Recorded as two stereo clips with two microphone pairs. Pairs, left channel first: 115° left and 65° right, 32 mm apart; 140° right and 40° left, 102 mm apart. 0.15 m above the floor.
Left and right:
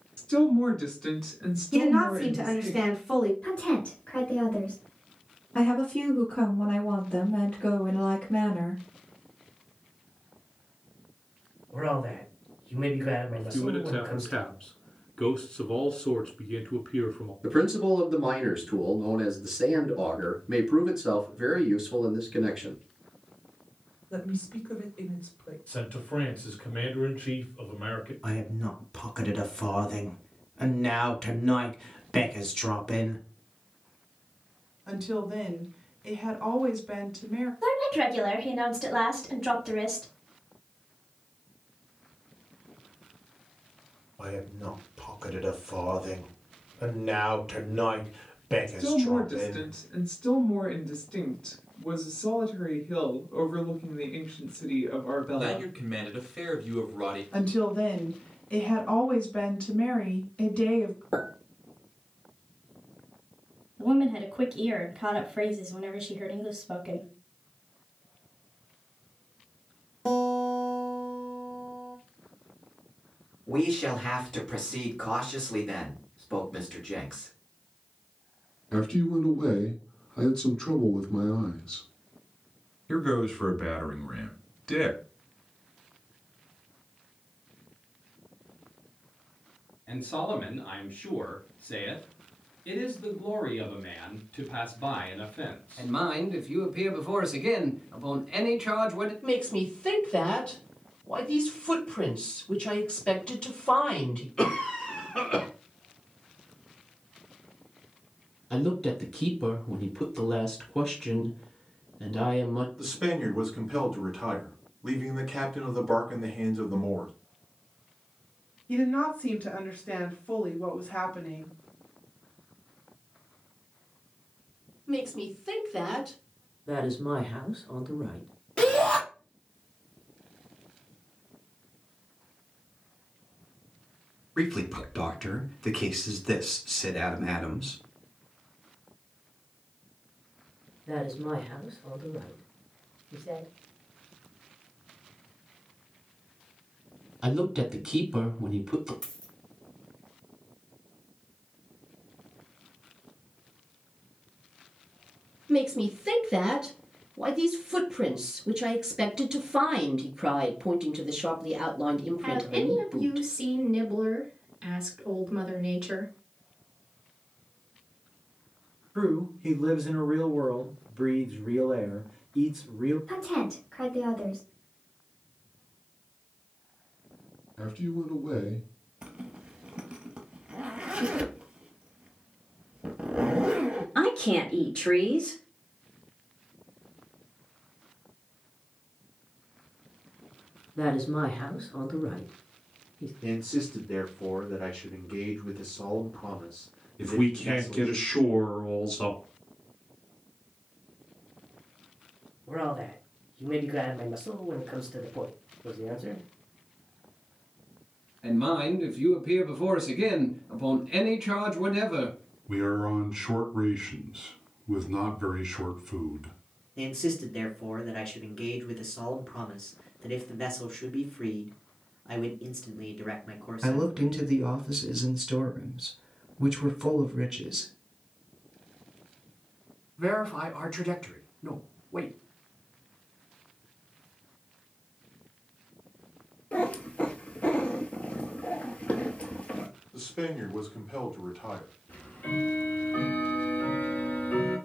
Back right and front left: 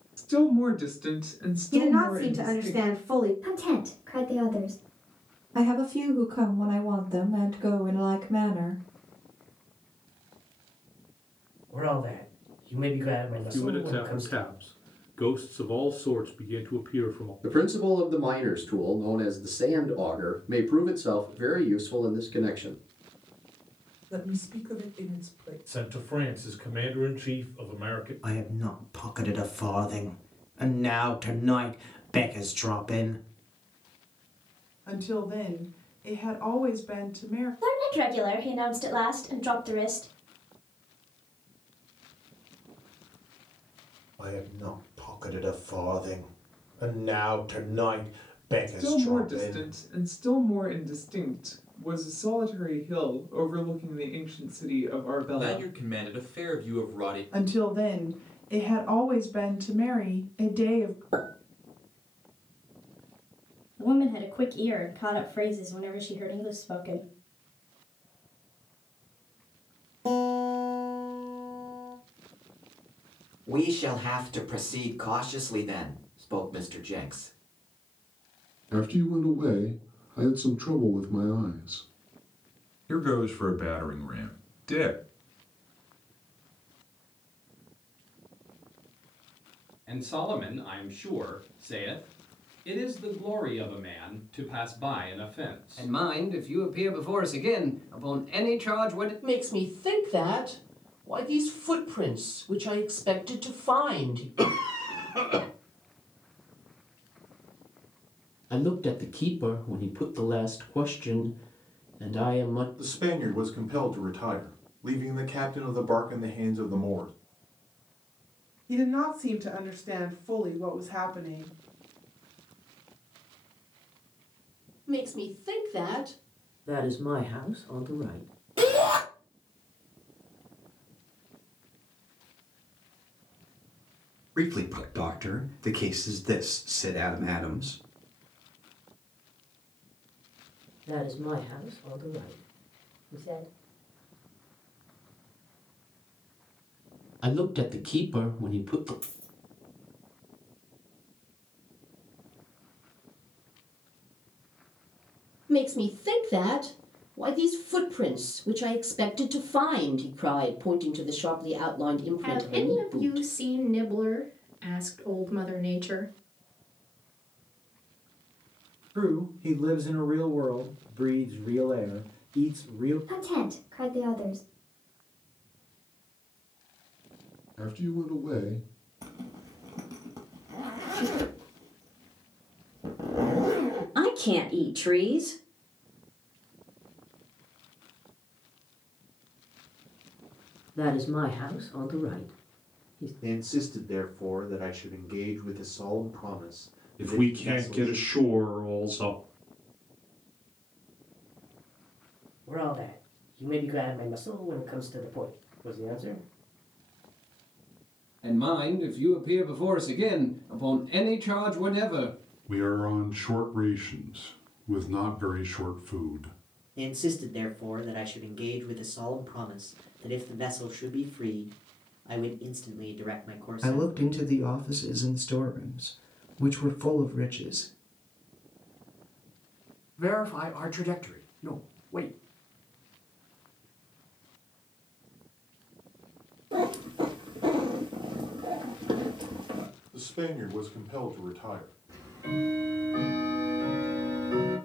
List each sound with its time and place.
0.2 s a woman speaking: 150° left, 1.5 m; by 2.7 s straight ahead, 1.6 m
1.7 s a woman speaking: 20° left, 1.1 m
3.4 s a woman speaking: 110° left, 1.4 m
5.5 s a woman speaking: 70° left, 1.8 m
11.7 s a man speaking: 40° left, 3 m
13.3 s a man speaking: 160° left, 1.2 m
17.4 s a man speaking: 15° left, 2.5 m
24.1 s a woman speaking: 95° left, 2.0 m
25.7 s a man speaking: 95° left, 2 m
28.2 s a man speaking: 130° left, 1.0 m
34.9 s a woman speaking: 145° right, 1.1 m
37.6 s a woman speaking: 30° left, 3 m
44.2 s a man speaking: 5° left, 3 m
48.7 s a woman speaking: 120° left, 1.1 m
55.4 s a man speaking: 10° left, 1.6 m
57.3 s a woman speaking: 105° left, 1.9 m
61.1 s a clink: 35° left, 2.5 m
63.8 s a woman speaking: 130° right, 1.4 m
70.0 s a guitar: 40° left, 1.4 m
73.5 s a man speaking: 45° left, 3 m
78.7 s a man speaking: 95° left, 1.1 m
82.9 s a man speaking: 150° left, 1.0 m
89.9 s a man speaking: 120° left, 1.8 m
95.8 s a man speaking: 35° right, 1.0 m
99.2 s a woman speaking: 55° left, 2.5 m
104.4 s a cough: 50° left, 1.9 m
108.5 s a woman speaking: 165° left, 1.7 m
112.8 s a man speaking: 25° left, 2.5 m
118.7 s a woman speaking: 90° left, 1.6 m
124.9 s a woman speaking: 30° left, 1.4 m
126.7 s a woman speaking: 50° left, 1.3 m
128.6 s a shout: 55° left, 3 m
134.4 s a man speaking: 40° left, 1.3 m
140.9 s a woman speaking: 15° left, 3 m
147.2 s a woman speaking: 25° right, 1.3 m
149.0 s a dropped coin: 40° left, 3 m
155.5 s a woman speaking: straight ahead, 2 m
162.2 s a woman speaking: 5° left, 1.1 m
168.9 s a man speaking: 15° left, 2 m
173.1 s a woman speaking: 35° left, 2 m
177.6 s a man speaking: 140° left, 1.3 m
179.0 s a zipper: 15° right, 0.9 m
183.9 s a woman speaking: 65° left, 2 m
190.8 s a woman speaking: 155° left, 1.3 m
193.2 s a man speaking: 55° left, 1.8 m
197.0 s a man speaking: 95° left, 1.1 m
202.5 s a man speaking: straight ahead, 2 m
208.2 s a man speaking: 15° left, 3 m
212.5 s a man speaking: 15° right, 1.4 m
216.8 s a man speaking: 45° left, 1.7 m
223.6 s a man speaking: 150° right, 1.1 m
230.0 s a man speaking: 170° left, 1.1 m
236.5 s a cat meowing: 75° left, 0.6 m
239.9 s a man speaking: 35° left, 2 m
241.9 s ticking: 95° left, 1.4 m